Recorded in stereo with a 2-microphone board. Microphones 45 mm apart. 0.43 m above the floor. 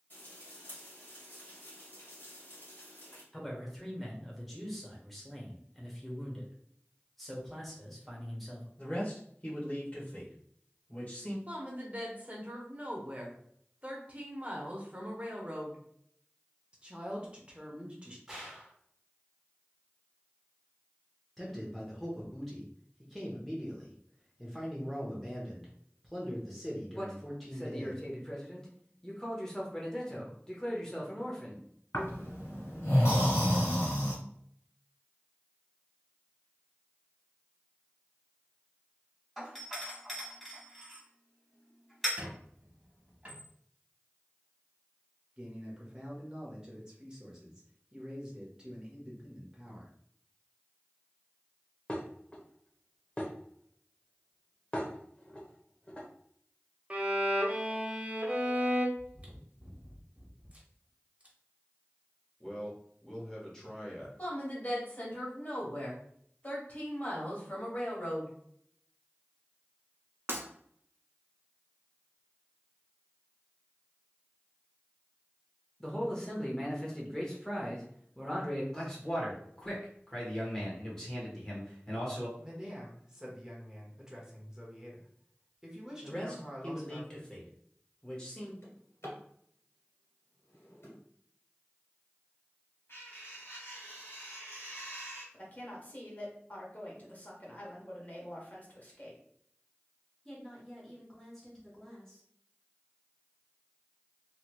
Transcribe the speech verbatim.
However, three men of the Jews' side were slain and a few wounded. So Placidus, finding himself The rest he would leave to fate, which seemed Plumb in the dead center of nowhere, thirteen miles from a railroad. The child determined to. Tempted by the hope of booty, he came immediately, and finding Rome abandoned, plundered the city during what? fourteen said the irritated president. You called yourself Benedetto, declared yourself an orphan. Gaining a profound knowledge of its resources, he raised it to an independent power. Well, we'll have a triad. Plumb in the dead center of nowhere, thirteen miles from a railroad. The whole assembly manifested great surprise, where Andre... A glass of water, quick, cried the young man, and it was handed to him, and also... Madame, said the young man, addressing Zobeida, if you wish the to rest know how I he would leave to fate, which seemed... I cannot see that our going to the sunken island would enable our friends to escape. He had not yet even glanced into the glass.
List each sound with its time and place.
0.1 s frying: 45° left (ahead or behind), 1.6 m
3.3 s a man speaking: 5° left (ahead or behind), 1.1 m
8.8 s a man speaking: 35° left (ahead or behind), 1.3 m
11.5 s a woman speaking: 35° right (ahead or behind), 1.0 m
16.7 s a woman speaking: 25° right (ahead or behind), 0.9 m
18.3 s a gunshot: 10° right (ahead or behind), 0.9 m
21.4 s a man speaking: centre (ahead or behind), 0.8 m
26.9 s a man speaking: 15° left (ahead or behind), 0.8 m
31.9 s snoring: 70° left (ahead or behind), 1.9 m
39.4 s a doorbell: 5° left (ahead or behind), 1.6 m
42.2 s a squeak: 35° right (ahead or behind), 1.0 m
45.4 s a man speaking: 15° right (ahead or behind), 1.0 m
51.9 s dishes clattering: 30° left (ahead or behind), 0.8 m
56.9 s a violin: 25° right (ahead or behind), 0.6 m
59.0 s chewing: 35° right (ahead or behind), 0.9 m
62.4 s a man speaking: 15° left (ahead or behind), 1.0 m
64.2 s a woman speaking: 35° left (ahead or behind), 1.8 m
70.3 s breaking glass: 55° right (ahead or behind), 1.0 m
75.8 s a man speaking: 10° left (ahead or behind), 0.8 m
78.7 s a man speaking: 15° left (ahead or behind), 1.4 m
82.4 s a man speaking: 15° right (ahead or behind), 1.0 m
86.0 s a man speaking: 20° left (ahead or behind), 1.0 m
88.6 s a drawer: 80° left, 1.7 m
92.9 s cutlery clinking: 70° left (ahead or behind), 1.8 m
95.3 s a woman speaking: 35° left (ahead or behind), 1.1 m
100.2 s a woman speaking: 10° left (ahead or behind), 1.4 m